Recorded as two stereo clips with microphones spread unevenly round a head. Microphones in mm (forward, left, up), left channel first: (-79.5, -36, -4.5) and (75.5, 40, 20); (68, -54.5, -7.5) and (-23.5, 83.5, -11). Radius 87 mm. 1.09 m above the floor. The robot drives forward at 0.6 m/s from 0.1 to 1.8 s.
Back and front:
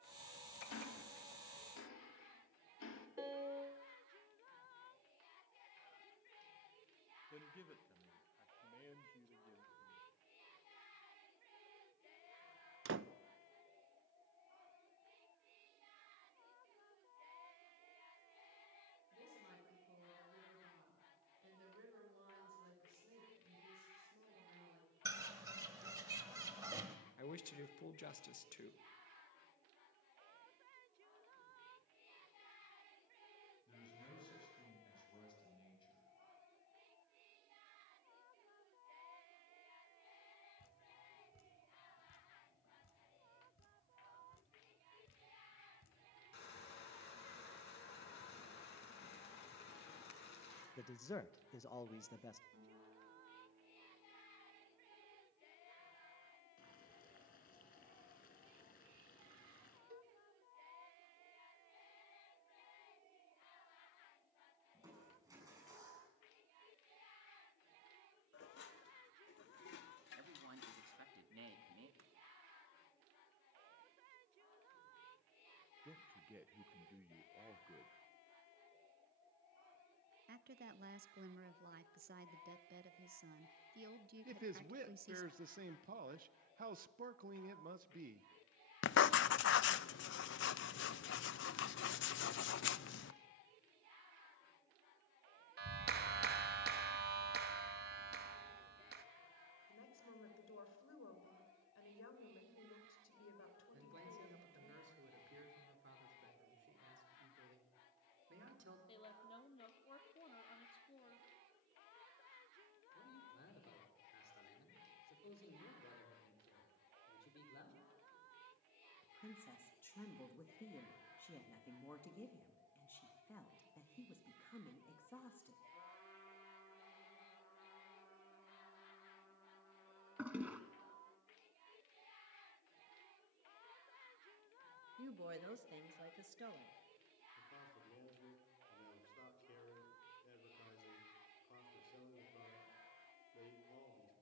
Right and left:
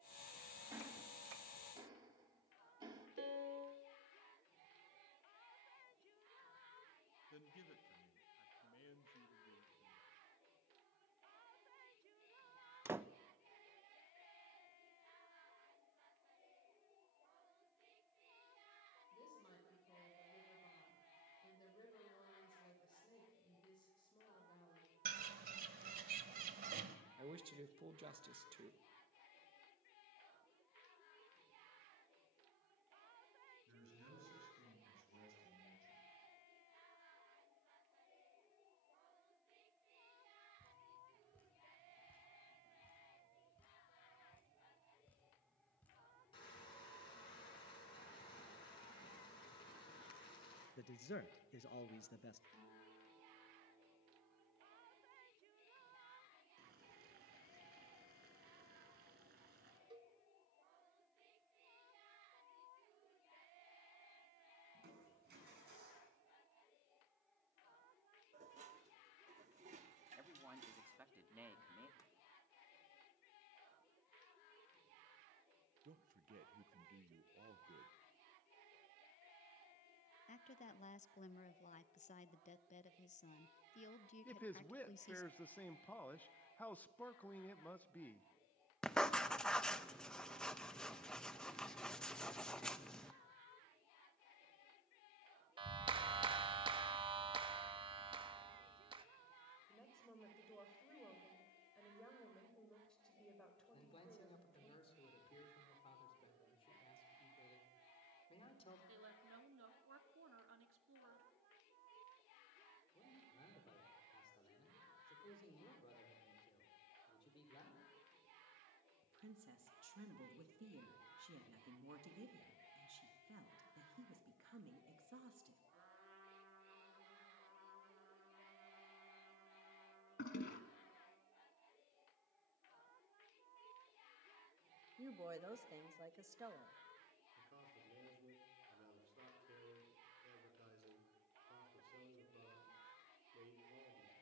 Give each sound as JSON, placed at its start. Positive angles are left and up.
{"t": 0.7, "sound": "ticking", "azimuth_deg": -160, "distance_m": 0.9}
{"t": 3.2, "sound": "a piano", "azimuth_deg": 100, "distance_m": 2.5}
{"t": 7.3, "sound": "a man speaking", "azimuth_deg": -75, "distance_m": 1.1}
{"t": 12.8, "sound": "a door slam", "azimuth_deg": 45, "distance_m": 0.5}
{"t": 19.1, "sound": "a woman speaking", "azimuth_deg": 5, "distance_m": 5.5}
{"t": 25.1, "sound": "a bird", "azimuth_deg": 90, "distance_m": 1.6}
{"t": 27.2, "sound": "a man speaking", "azimuth_deg": 180, "distance_m": 1.3}
{"t": 33.7, "sound": "a man speaking", "azimuth_deg": 140, "distance_m": 7.5}
{"t": 40.6, "sound": "dripping", "azimuth_deg": -140, "distance_m": 2.5}
{"t": 46.3, "sound": "crushing", "azimuth_deg": -120, "distance_m": 5.5}
{"t": 50.8, "sound": "a man speaking", "azimuth_deg": -90, "distance_m": 0.8}
{"t": 52.5, "sound": "a guitar", "azimuth_deg": 55, "distance_m": 10.0}
{"t": 56.6, "sound": "boiling", "azimuth_deg": 160, "distance_m": 3.5}
{"t": 59.9, "sound": "a cowbell", "azimuth_deg": 65, "distance_m": 1.4}
{"t": 64.7, "sound": "crushing", "azimuth_deg": 95, "distance_m": 7.5}
{"t": 68.3, "sound": "dishes clattering", "azimuth_deg": 175, "distance_m": 1.1}
{"t": 70.2, "sound": "a man speaking", "azimuth_deg": 45, "distance_m": 1.6}
{"t": 72.0, "sound": "chopping", "azimuth_deg": 10, "distance_m": 2.0}
{"t": 75.8, "sound": "a man speaking", "azimuth_deg": 110, "distance_m": 0.6}
{"t": 80.3, "sound": "a woman speaking", "azimuth_deg": -10, "distance_m": 0.8}
{"t": 84.2, "sound": "a man speaking", "azimuth_deg": 20, "distance_m": 0.6}
{"t": 88.8, "sound": "writing", "azimuth_deg": -145, "distance_m": 0.7}
{"t": 95.6, "sound": "a clap", "azimuth_deg": 60, "distance_m": 1.1}
{"t": 99.7, "sound": "a woman speaking", "azimuth_deg": -145, "distance_m": 4.0}
{"t": 103.7, "sound": "a man speaking", "azimuth_deg": 0, "distance_m": 4.0}
{"t": 108.9, "sound": "a woman speaking", "azimuth_deg": 145, "distance_m": 2.5}
{"t": 112.9, "sound": "a man speaking", "azimuth_deg": -120, "distance_m": 4.0}
{"t": 119.0, "sound": "a woman speaking", "azimuth_deg": 130, "distance_m": 2.0}
{"t": 125.7, "sound": "a trumpet", "azimuth_deg": 135, "distance_m": 7.5}
{"t": 130.2, "sound": "a toilet flushing", "azimuth_deg": -50, "distance_m": 1.8}
{"t": 135.0, "sound": "a woman speaking", "azimuth_deg": 50, "distance_m": 1.3}
{"t": 137.4, "sound": "a man speaking", "azimuth_deg": 165, "distance_m": 3.5}